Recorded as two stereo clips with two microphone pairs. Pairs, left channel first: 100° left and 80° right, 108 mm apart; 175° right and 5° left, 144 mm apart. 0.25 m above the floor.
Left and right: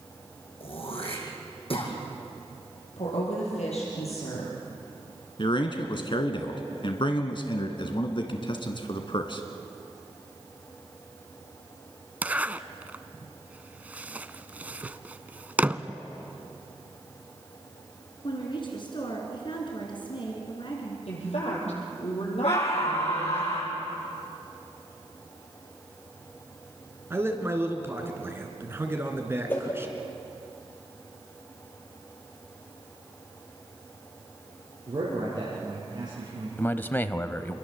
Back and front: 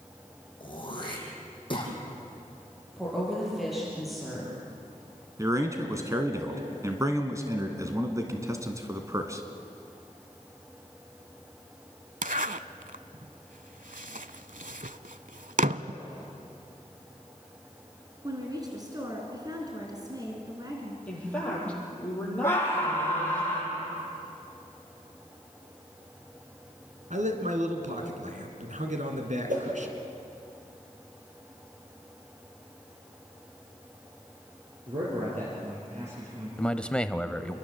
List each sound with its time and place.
0.6 s throat clearing: 130° left, 5.5 m
3.0 s a woman speaking: 95° left, 7.5 m
5.4 s a man speaking: 70° left, 2 m
12.2 s a zipper: 5° right, 0.7 m
18.2 s a woman speaking: 65° left, 3.5 m
21.1 s a woman speaking: 105° left, 10 m
22.4 s a scream: 115° left, 9 m
27.1 s a man speaking: 15° right, 3 m
29.5 s a whoosh: 30° left, 6.5 m
34.9 s a man speaking: 35° right, 7 m
36.6 s a man speaking: 120° left, 0.9 m